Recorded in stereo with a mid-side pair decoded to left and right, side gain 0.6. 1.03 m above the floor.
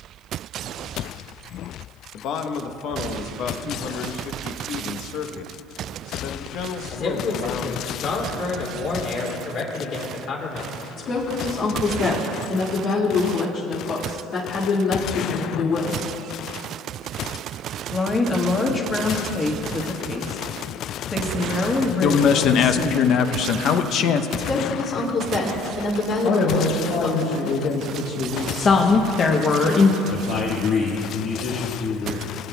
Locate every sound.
2.1 s a man speaking: 60° left, 1.0 m
6.9 s a man speaking: 50° left, 2.5 m
11.0 s a woman speaking: 60° left, 2 m
17.9 s a woman speaking: 25° left, 1.5 m
22.0 s a man speaking: 55° left, 0.7 m
24.4 s a woman speaking: 55° left, 2.5 m
26.2 s a man speaking: 65° left, 3.5 m
28.5 s a woman speaking: 35° left, 0.8 m
30.1 s a man speaking: 60° left, 1.4 m